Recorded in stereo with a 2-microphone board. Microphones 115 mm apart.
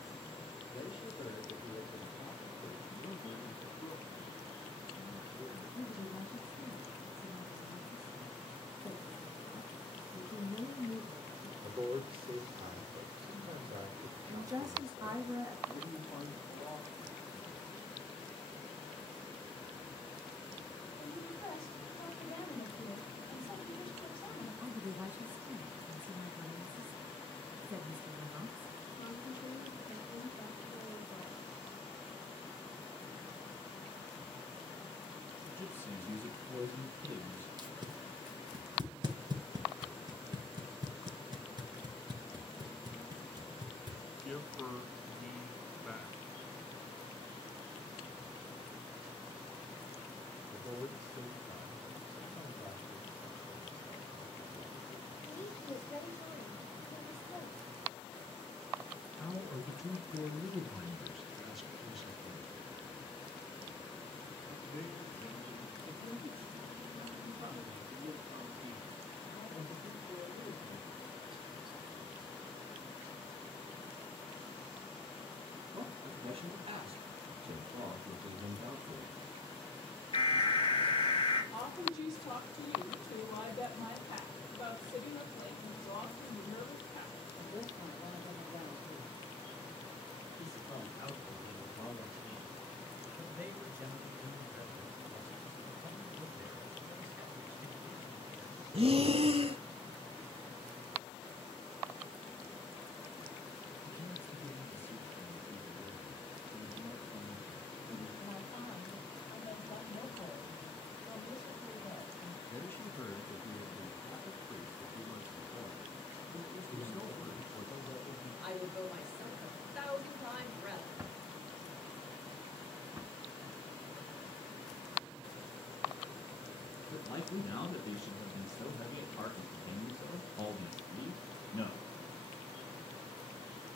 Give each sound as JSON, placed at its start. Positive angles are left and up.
{"t": 0.7, "sound": "a man speaking", "side_deg": 40, "distance_m": 6.0}
{"t": 2.9, "sound": "a man speaking", "side_deg": 45, "distance_m": 6.0}
{"t": 5.7, "sound": "a woman speaking", "side_deg": 30, "distance_m": 2.5}
{"t": 11.6, "sound": "a man speaking", "side_deg": -55, "distance_m": 2.5}
{"t": 14.3, "sound": "a woman speaking", "side_deg": -35, "distance_m": 1.9}
{"t": 15.7, "sound": "a man speaking", "side_deg": 45, "distance_m": 6.5}
{"t": 21.0, "sound": "a woman speaking", "side_deg": 45, "distance_m": 7.0}
{"t": 24.6, "sound": "a woman speaking", "side_deg": -15, "distance_m": 1.6}
{"t": 29.0, "sound": "a woman speaking", "side_deg": 30, "distance_m": 1.8}
{"t": 35.5, "sound": "a man speaking", "side_deg": 20, "distance_m": 2.0}
{"t": 37.6, "sound": "tape being pulled", "side_deg": -40, "distance_m": 1.7}
{"t": 44.2, "sound": "a man speaking", "side_deg": 5, "distance_m": 1.1}
{"t": 50.5, "sound": "a man speaking", "side_deg": 35, "distance_m": 6.0}
{"t": 55.2, "sound": "a woman speaking", "side_deg": 20, "distance_m": 5.0}
{"t": 59.2, "sound": "a man speaking", "side_deg": 0, "distance_m": 2.0}
{"t": 64.5, "sound": "a man speaking", "side_deg": 20, "distance_m": 5.5}
{"t": 65.8, "sound": "a man speaking", "side_deg": -55, "distance_m": 2.5}
{"t": 69.3, "sound": "a man speaking", "side_deg": 40, "distance_m": 4.5}
{"t": 75.7, "sound": "a man speaking", "side_deg": -55, "distance_m": 2.5}
{"t": 80.1, "sound": "an alarm", "side_deg": 45, "distance_m": 4.0}
{"t": 81.5, "sound": "a woman speaking", "side_deg": 45, "distance_m": 5.0}
{"t": 87.4, "sound": "a man speaking", "side_deg": 35, "distance_m": 5.5}
{"t": 90.4, "sound": "a man speaking", "side_deg": 20, "distance_m": 5.5}
{"t": 93.2, "sound": "a man speaking", "side_deg": -20, "distance_m": 2.5}
{"t": 98.7, "sound": "breathing", "side_deg": -60, "distance_m": 0.7}
{"t": 103.8, "sound": "a man speaking", "side_deg": 20, "distance_m": 2.5}
{"t": 108.2, "sound": "a woman speaking", "side_deg": 45, "distance_m": 7.0}
{"t": 112.5, "sound": "a man speaking", "side_deg": 20, "distance_m": 1.1}
{"t": 116.7, "sound": "a man speaking", "side_deg": 20, "distance_m": 4.5}
{"t": 118.4, "sound": "a woman speaking", "side_deg": -5, "distance_m": 3.0}
{"t": 121.0, "sound": "a drawer", "side_deg": -25, "distance_m": 0.8}
{"t": 126.9, "sound": "a man speaking", "side_deg": 30, "distance_m": 1.2}